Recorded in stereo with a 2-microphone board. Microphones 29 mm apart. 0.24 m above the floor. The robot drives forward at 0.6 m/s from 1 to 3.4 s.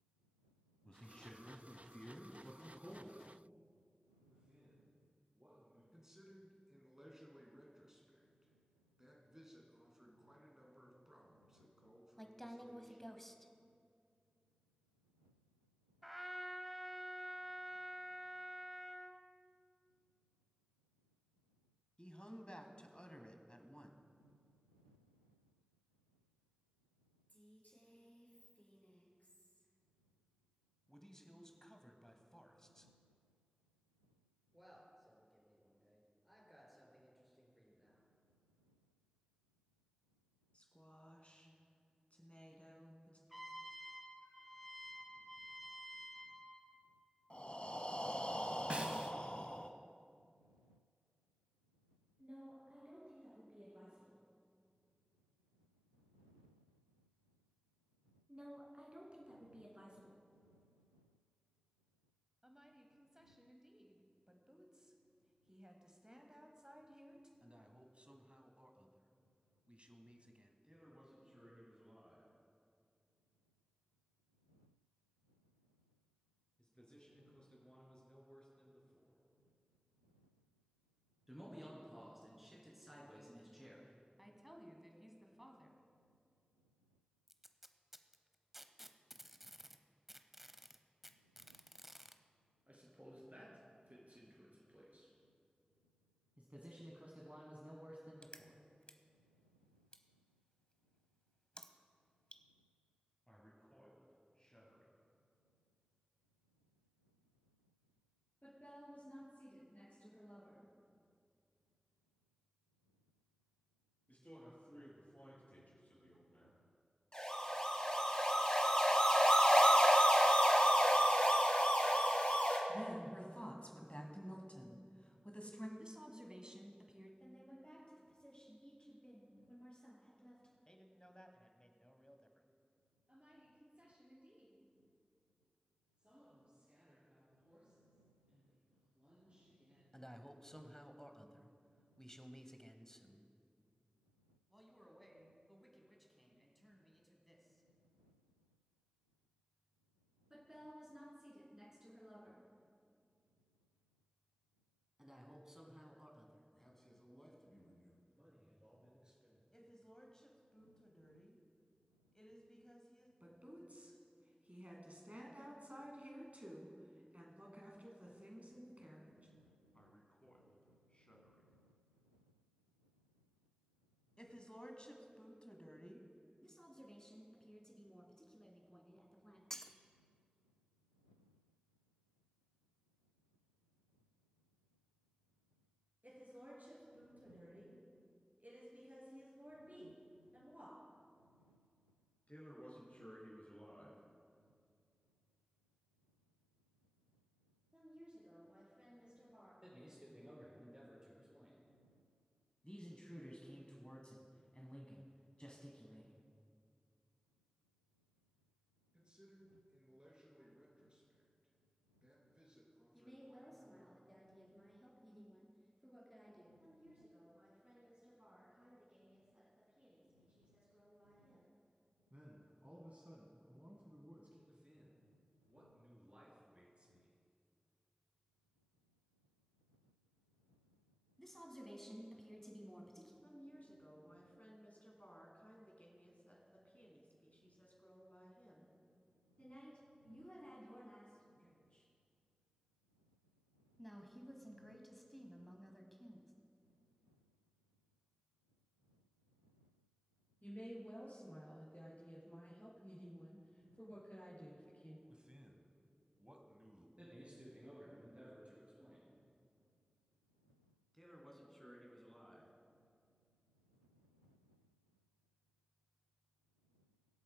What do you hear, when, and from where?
0.8 s a man speaking: 40° left (ahead or behind), 1.3 m; by 3.2 s 25° left (ahead or behind), 2 m
4.3 s a man speaking: 65° right (ahead or behind), 6.5 m
5.9 s a man speaking: 15° right (ahead or behind), 3 m
12.2 s a woman speaking: 10° left (ahead or behind), 1.1 m
16.0 s a trumpet: centre (ahead or behind), 0.6 m
22.0 s a man speaking: 40° left (ahead or behind), 1.3 m
27.3 s a woman speaking: 65° left (ahead or behind), 5 m
30.9 s a man speaking: 20° left (ahead or behind), 1.4 m
34.5 s a man speaking: 5° left (ahead or behind), 4.5 m
40.5 s a woman speaking: 40° left (ahead or behind), 2 m
43.3 s a trumpet: 5° left (ahead or behind), 2.5 m
47.3 s breathing: 45° left (ahead or behind), 0.9 m
48.7 s a snare drum: 40° right (ahead or behind), 0.8 m
52.2 s a woman speaking: 55° right (ahead or behind), 4.5 m
58.3 s a woman speaking: 40° right (ahead or behind), 2.5 m
62.4 s a woman speaking: 20° right (ahead or behind), 1.0 m
64.3 s a woman speaking: 25° right (ahead or behind), 1.2 m
67.4 s a man speaking: 40° right (ahead or behind), 1.3 m
70.6 s a man speaking: 30° right (ahead or behind), 2 m
76.6 s a man speaking: 35° left (ahead or behind), 4 m
81.3 s a man speaking: 5° right (ahead or behind), 3.5 m
84.2 s a woman speaking: centre (ahead or behind), 1.7 m
87.3 s tape being pulled: 10° right (ahead or behind), 0.6 m
92.7 s a man speaking: 60° right (ahead or behind), 4 m
96.4 s a man speaking: 55° right (ahead or behind), 1.6 m
98.2 s crushing: 35° left (ahead or behind), 0.7 m
103.3 s a man speaking: 35° left (ahead or behind), 5.5 m
108.4 s a woman speaking: 70° left (ahead or behind), 4 m
114.1 s a man speaking: 65° left (ahead or behind), 5.5 m
117.1 s a siren: 25° left (ahead or behind), 4 m; by 122.6 s 55° left (ahead or behind), 2.5 m
122.7 s a woman speaking: 45° left (ahead or behind), 1.9 m
125.8 s a woman speaking: 30° right (ahead or behind), 1.6 m
127.2 s a woman speaking: 40° left (ahead or behind), 5 m
130.7 s a man speaking: 25° left (ahead or behind), 1.2 m
133.1 s a woman speaking: 55° right (ahead or behind), 5 m
136.0 s a woman speaking: 55° right (ahead or behind), 5.5 m
139.9 s a man speaking: 15° left (ahead or behind), 0.9 m
144.5 s a man speaking: centre (ahead or behind), 2 m
150.3 s a woman speaking: 15° right (ahead or behind), 3.5 m
155.0 s a man speaking: 15° right (ahead or behind), 1.9 m
156.5 s a man speaking: 15° left (ahead or behind), 2.5 m
158.1 s a man speaking: 25° right (ahead or behind), 4.5 m
159.5 s a woman speaking: 20° left (ahead or behind), 1.3 m
163.2 s a woman speaking: 55° right (ahead or behind), 2.5 m
169.7 s a man speaking: 40° left (ahead or behind), 2.5 m
174.2 s a woman speaking: 35° left (ahead or behind), 1.7 m
176.4 s a woman speaking: 25° left (ahead or behind), 2.5 m
179.5 s breaking glass: 15° left (ahead or behind), 0.7 m
186.0 s a woman speaking: 75° right (ahead or behind), 4.5 m
192.3 s a man speaking: 65° left (ahead or behind), 4.5 m
197.7 s a woman speaking: 40° right (ahead or behind), 5 m
199.6 s a man speaking: 20° right (ahead or behind), 4.5 m
202.6 s a man speaking: 35° left (ahead or behind), 1.4 m
208.9 s a man speaking: 40° right (ahead or behind), 3.5 m
212.9 s a woman speaking: 5° left (ahead or behind), 4.5 m
216.6 s a woman speaking: 55° right (ahead or behind), 2.5 m
222.1 s a man speaking: 55° right (ahead or behind), 1.5 m
224.5 s a man speaking: 45° right (ahead or behind), 4 m
231.2 s a woman speaking: 10° left (ahead or behind), 2.5 m
233.2 s a woman speaking: 60° left (ahead or behind), 3 m
239.4 s a woman speaking: 50° left (ahead or behind), 2.5 m
243.8 s a woman speaking: 5° left (ahead or behind), 1.2 m
250.4 s a woman speaking: 70° left (ahead or behind), 4.5 m
255.1 s a man speaking: 35° right (ahead or behind), 1.6 m
257.0 s a man speaking: 40° right (ahead or behind), 4.5 m
260.9 s a man speaking: 15° left (ahead or behind), 2.5 m